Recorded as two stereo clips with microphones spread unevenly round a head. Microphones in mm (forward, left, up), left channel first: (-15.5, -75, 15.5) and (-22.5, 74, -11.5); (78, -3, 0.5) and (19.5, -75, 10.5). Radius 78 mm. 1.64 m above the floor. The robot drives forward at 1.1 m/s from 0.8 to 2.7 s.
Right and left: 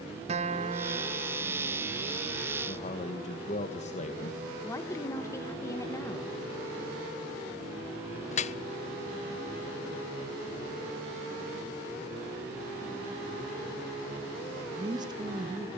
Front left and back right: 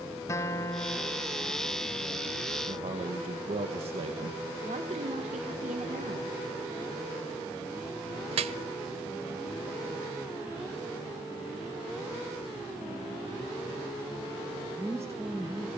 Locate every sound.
0.3 s a guitar: 95° left, 0.8 m; by 1.9 s 160° left, 1.5 m
2.7 s a man speaking: 130° right, 1.8 m
4.6 s a woman speaking: 160° right, 2.5 m
8.3 s dripping: 130° right, 0.7 m
14.8 s a woman speaking: 155° left, 1.3 m